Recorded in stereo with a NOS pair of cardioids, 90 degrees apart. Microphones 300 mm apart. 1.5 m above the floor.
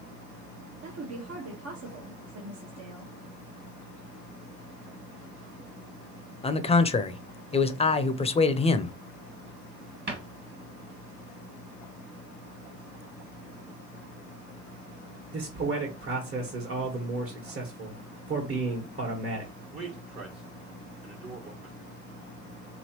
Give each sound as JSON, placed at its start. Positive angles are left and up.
{"t": 0.8, "sound": "a woman speaking", "azimuth_deg": -55, "distance_m": 1.0}
{"t": 6.4, "sound": "a man speaking", "azimuth_deg": 20, "distance_m": 0.6}
{"t": 10.1, "sound": "a cupboard door", "azimuth_deg": -35, "distance_m": 1.8}
{"t": 15.3, "sound": "a man speaking", "azimuth_deg": -45, "distance_m": 1.4}
{"t": 19.7, "sound": "a man speaking", "azimuth_deg": -45, "distance_m": 1.3}